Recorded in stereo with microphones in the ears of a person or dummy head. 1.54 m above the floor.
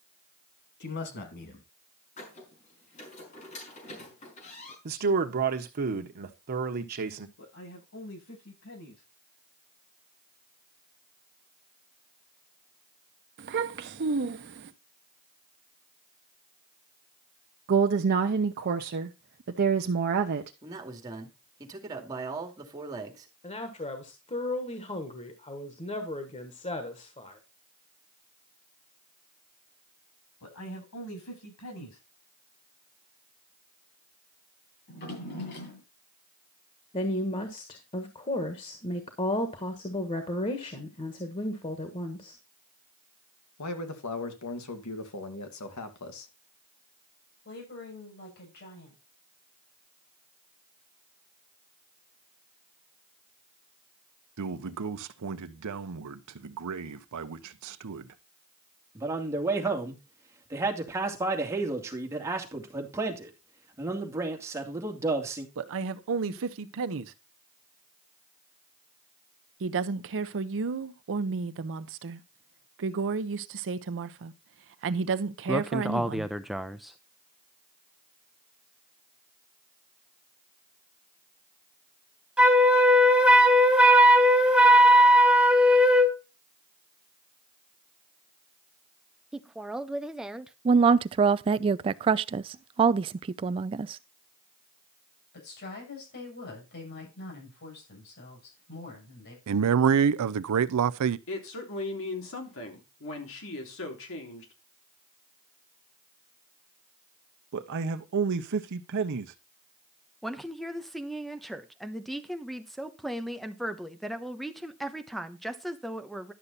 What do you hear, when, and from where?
0.8 s a man speaking: 55° left (ahead or behind), 2.5 m
2.2 s a squeak: 40° left (ahead or behind), 5.5 m
4.8 s a man speaking: 45° right (ahead or behind), 1.2 m
7.4 s a man speaking: 70° left (ahead or behind), 9.5 m
13.4 s a child speaking: 55° right (ahead or behind), 1.2 m
17.7 s a woman speaking: 45° right (ahead or behind), 0.8 m
20.6 s a man speaking: 20° right (ahead or behind), 2.5 m
23.4 s a man speaking: 25° left (ahead or behind), 1.3 m
30.4 s a man speaking: 80° left, 8 m
34.9 s a drawer: 55° left (ahead or behind), 8 m
36.9 s a woman speaking: 25° left (ahead or behind), 1.3 m
43.6 s a man speaking: 85° left, 2 m
47.5 s a woman speaking: 55° left (ahead or behind), 7.5 m
54.4 s a man speaking: 75° right (ahead or behind), 1.0 m
59.0 s a man speaking: 15° right (ahead or behind), 2.5 m
65.5 s a man speaking: 70° right (ahead or behind), 1.1 m
69.6 s a woman speaking: 60° right (ahead or behind), 0.9 m
75.5 s a man speaking: centre (ahead or behind), 0.5 m
82.4 s a flute: 10° right (ahead or behind), 1.6 m
89.3 s a woman speaking: 5° right (ahead or behind), 0.8 m
90.7 s a woman speaking: 30° right (ahead or behind), 0.5 m
95.3 s a woman speaking: 55° left (ahead or behind), 8 m
99.5 s a man speaking: 80° right, 0.6 m
101.3 s a woman speaking: 70° left (ahead or behind), 3.5 m
107.5 s a man speaking: 60° right (ahead or behind), 1.0 m
110.2 s a woman speaking: centre (ahead or behind), 1.1 m